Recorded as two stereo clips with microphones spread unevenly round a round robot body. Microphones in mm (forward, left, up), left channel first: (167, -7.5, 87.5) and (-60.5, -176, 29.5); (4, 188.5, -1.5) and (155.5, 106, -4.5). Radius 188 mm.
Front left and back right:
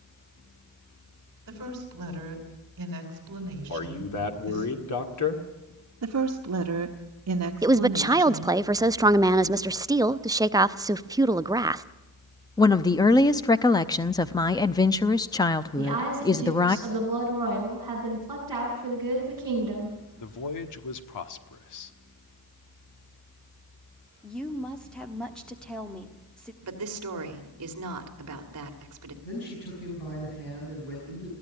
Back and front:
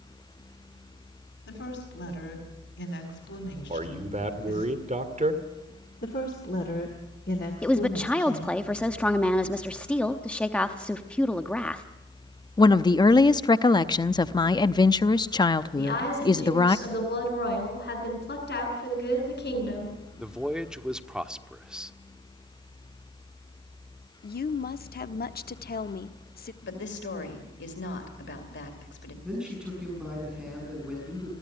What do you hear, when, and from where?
1.5 s a woman speaking: 170° left, 5 m
3.7 s a man speaking: 15° left, 2.5 m
6.0 s a woman speaking: 155° right, 1.3 m
7.6 s a woman speaking: 135° right, 0.6 m
12.6 s a woman speaking: 120° left, 0.6 m
15.8 s a woman speaking: 135° left, 9 m
20.2 s a man speaking: 55° left, 1.4 m
24.2 s a woman speaking: 130° left, 1.1 m
26.6 s a woman speaking: 175° right, 2.5 m
29.2 s a man speaking: 55° left, 7 m